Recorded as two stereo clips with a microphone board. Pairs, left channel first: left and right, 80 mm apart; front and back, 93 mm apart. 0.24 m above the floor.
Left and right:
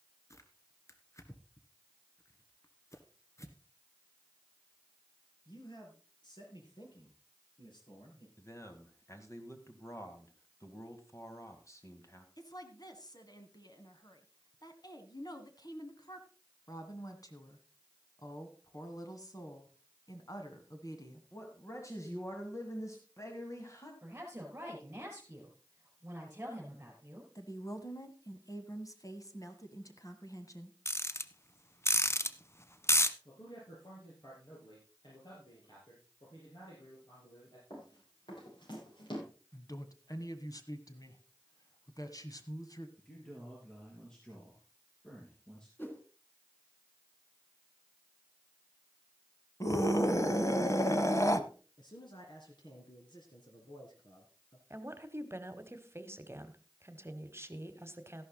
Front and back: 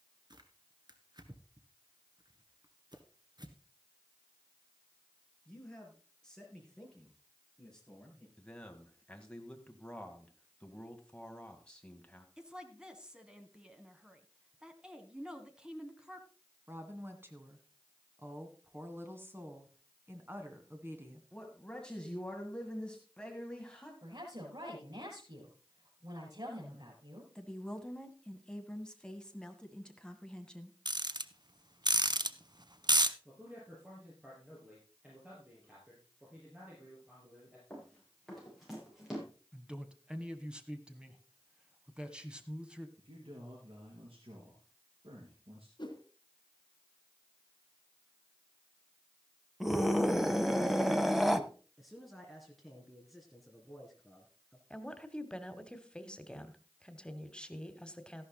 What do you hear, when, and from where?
0.3 s tearing paper: 140° left, 1.4 m
5.5 s a man speaking: 80° left, 5.5 m
8.4 s a man speaking: 75° left, 1.9 m
12.4 s a woman speaking: 100° left, 1.8 m
16.7 s a woman speaking: 120° left, 2 m
21.3 s a man speaking: 75° left, 1.9 m
24.0 s a woman speaking: 155° right, 5 m
27.4 s a woman speaking: 80° left, 1.6 m
30.9 s a rattle: 145° left, 0.6 m
33.2 s a man speaking: 105° left, 6.5 m
37.7 s running footsteps: 85° left, 8.5 m; by 39.3 s 100° left, 7 m
39.5 s a man speaking: 105° left, 1.4 m
43.0 s a man speaking: 170° left, 4 m
45.8 s a whoosh: 30° left, 2 m
49.6 s a scream: 95° left, 1.2 m
51.8 s a man speaking: 90° left, 2.5 m
54.7 s a woman speaking: 70° right, 1.2 m